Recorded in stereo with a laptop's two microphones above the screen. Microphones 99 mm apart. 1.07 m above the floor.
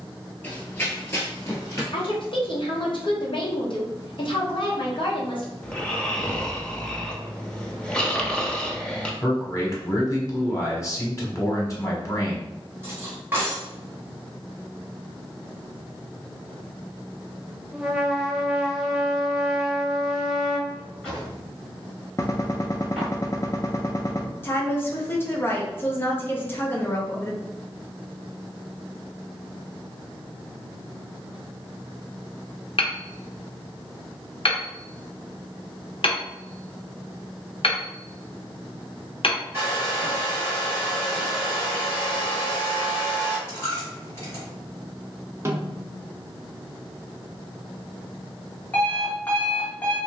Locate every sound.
0.4 s running footsteps: 15° left (ahead or behind), 1.1 m; by 1.8 s 30° left (ahead or behind), 1.3 m
1.9 s a woman speaking: 55° left (ahead or behind), 0.9 m
5.6 s snoring: 10° left (ahead or behind), 0.6 m
9.2 s a man speaking: 35° left (ahead or behind), 1.2 m
12.8 s cutlery clinking: 25° right (ahead or behind), 0.9 m
17.7 s a trumpet: 5° right (ahead or behind), 0.7 m
20.7 s a drawer: 10° left (ahead or behind), 1.3 m
22.2 s a gunshot: 30° left (ahead or behind), 0.5 m
24.4 s a woman speaking: 25° left (ahead or behind), 0.6 m
32.8 s hammering: 65° left (ahead or behind), 0.7 m
39.5 s a hair dryer: 25° right (ahead or behind), 1.5 m
43.5 s a dropped coin: 30° left (ahead or behind), 1.4 m
45.5 s a snare drum: 30° right (ahead or behind), 0.6 m
48.7 s an alarm clock: 15° left (ahead or behind), 0.8 m